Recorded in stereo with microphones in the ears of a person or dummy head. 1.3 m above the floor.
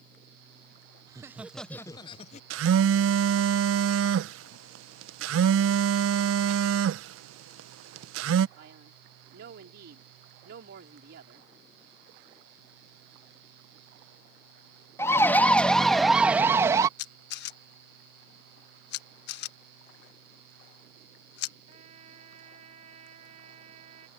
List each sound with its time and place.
1.1 s laughter: 20° right (ahead or behind); by 2.4 s 45° left (ahead or behind)
2.5 s a phone buzzing: 80° right
8.6 s a man speaking: 65° right (ahead or behind)
15.0 s a siren: 15° left (ahead or behind); by 16.9 s 15° right (ahead or behind)
17.0 s a camera shutter: 60° left (ahead or behind)
21.7 s a trumpet: 45° right (ahead or behind)